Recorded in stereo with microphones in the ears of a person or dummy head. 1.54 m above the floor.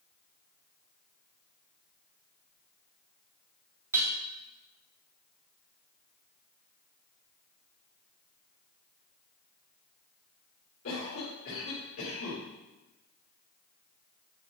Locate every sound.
3.9 s dishes clattering: 15° right (ahead or behind), 1.0 m
10.8 s a cough: 75° left (ahead or behind), 3 m